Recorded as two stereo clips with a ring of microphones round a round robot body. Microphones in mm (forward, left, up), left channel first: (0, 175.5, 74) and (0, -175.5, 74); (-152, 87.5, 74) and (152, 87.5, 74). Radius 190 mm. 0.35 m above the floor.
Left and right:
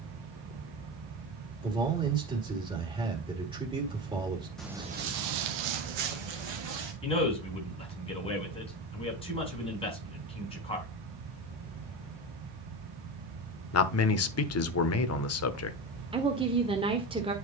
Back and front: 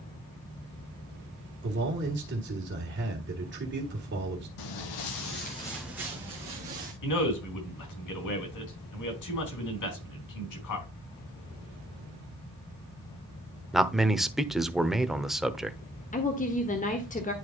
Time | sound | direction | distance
1.6 | a man speaking | 20° right | 1.8 m
4.6 | footsteps | straight behind | 1.1 m
7.0 | a man speaking | 165° left | 4 m
13.7 | a man speaking | 90° left | 1.1 m
16.1 | a woman speaking | 150° right | 1.4 m